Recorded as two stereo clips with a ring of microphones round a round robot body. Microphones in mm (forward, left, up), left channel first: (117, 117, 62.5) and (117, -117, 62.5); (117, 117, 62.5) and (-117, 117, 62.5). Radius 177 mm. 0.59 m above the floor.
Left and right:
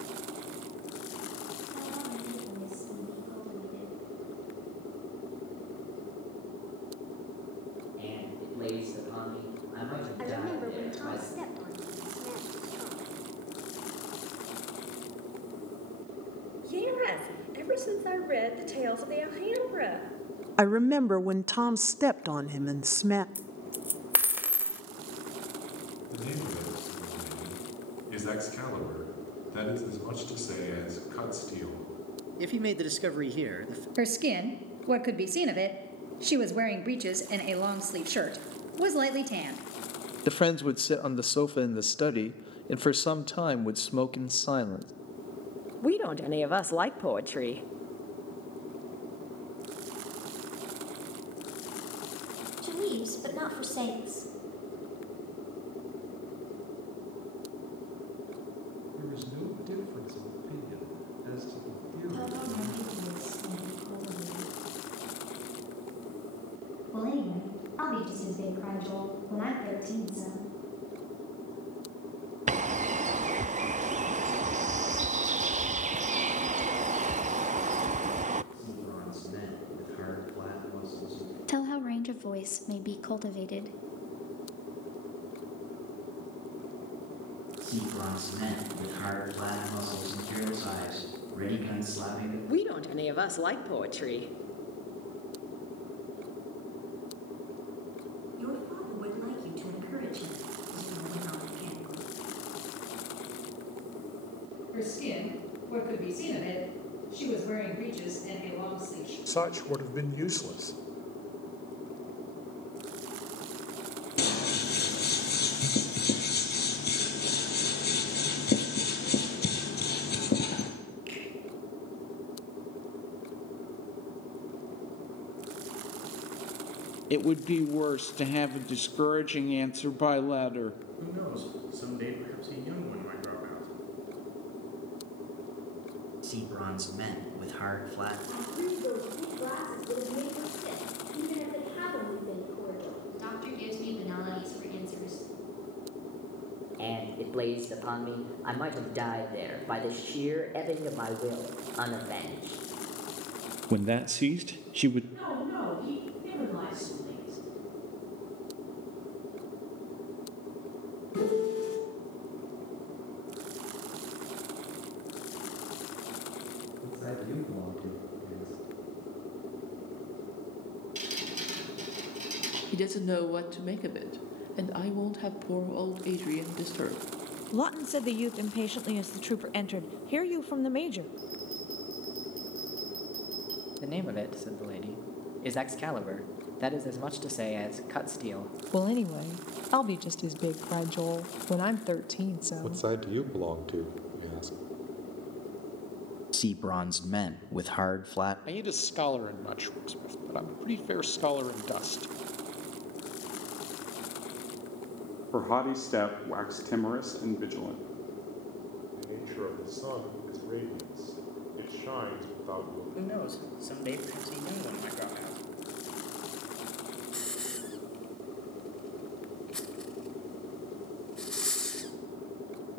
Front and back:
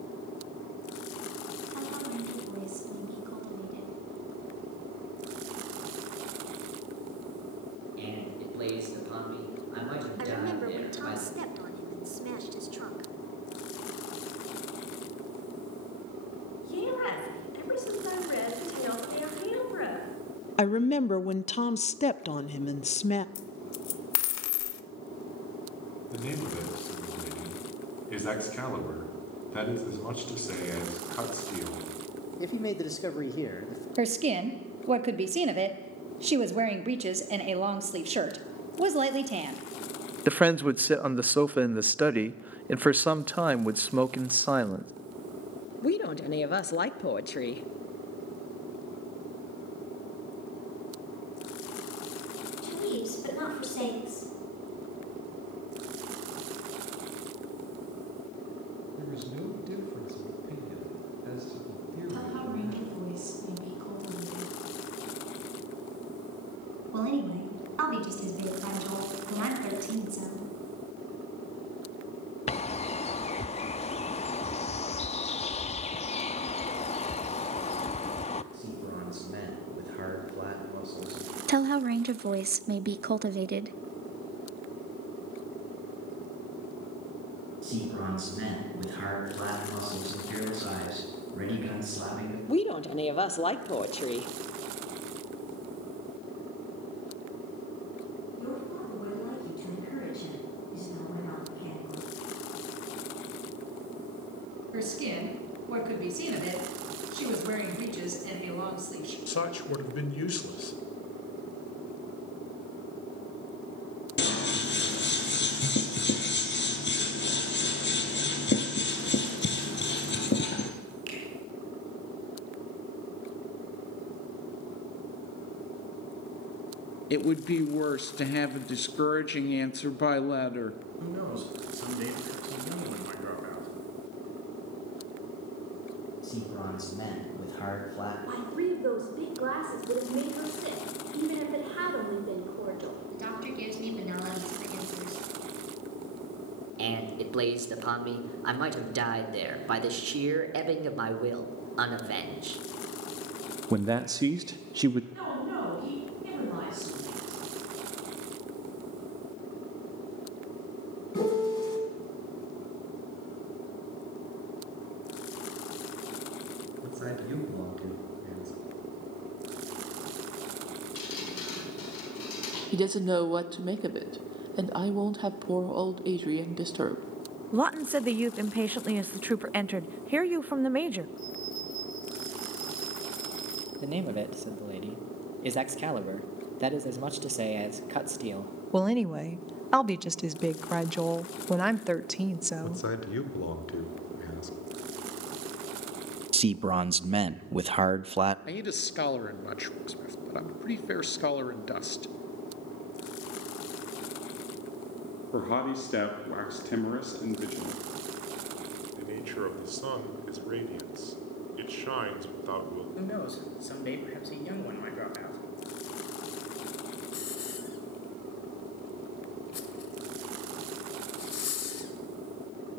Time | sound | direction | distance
1.7 | a woman speaking | 160° right | 5 m
8.0 | a man speaking | 175° right | 8.5 m
10.2 | a woman speaking | 175° right | 2.5 m
16.6 | a woman speaking | 40° right | 3 m
20.6 | a woman speaking | 20° right | 0.6 m
23.4 | a dropped coin | 10° right | 1.0 m
26.1 | a man speaking | 85° left | 7 m
32.4 | a man speaking | 75° right | 1.0 m
34.0 | a woman speaking | 125° right | 1.2 m
40.3 | a man speaking | 105° left | 0.6 m
45.8 | a woman speaking | 10° left | 0.8 m
52.6 | a woman speaking | 20° right | 6 m
59.0 | a man speaking | 125° right | 2.5 m
62.1 | a woman speaking | 150° right | 8 m
66.9 | a woman speaking | 175° left | 6 m
72.5 | a bird | 45° right | 0.6 m
78.5 | a man speaking | 140° left | 3 m
81.5 | a woman speaking | 140° left | 0.9 m
87.6 | a man speaking | 125° right | 9.5 m
92.5 | a woman speaking | 60° left | 1.8 m
98.4 | a woman speaking | 80° right | 9 m
104.7 | a woman speaking | 155° left | 7 m
109.3 | a man speaking | 15° left | 2.5 m
114.2 | scissors | 40° left | 3 m
121.1 | a finger snap | 155° right | 6 m
127.1 | a woman speaking | 30° left | 0.9 m
131.0 | a man speaking | 140° right | 3.5 m
136.2 | a man speaking | 80° right | 3.5 m
138.3 | a woman speaking | 155° left | 3 m
143.1 | a woman speaking | 130° left | 8 m
146.8 | a man speaking | 170° right | 2.5 m
153.7 | a man speaking | 120° right | 0.6 m
155.1 | a woman speaking | 150° right | 8 m
161.2 | a piano | 70° left | 7.5 m
166.8 | a man speaking | 155° left | 7.5 m
170.9 | dripping | 30° right | 4.5 m
172.7 | a woman speaking | 115° left | 1.3 m
177.5 | a woman speaking | 105° left | 0.6 m
181.2 | a bell | 60° right | 8.5 m
183.8 | a man speaking | 170° left | 1.3 m
188.7 | a woman speaking | 95° left | 0.7 m
192.6 | a man speaking | 25° right | 1.9 m
196.3 | a man speaking | 140° left | 0.6 m
198.5 | a man speaking | 30° left | 1.1 m
205.3 | a man speaking | 15° left | 1.6 m
208.9 | a man speaking | 165° right | 2 m
213.0 | a man speaking | 40° left | 4 m
217.1 | a hiss | straight ahead | 2.0 m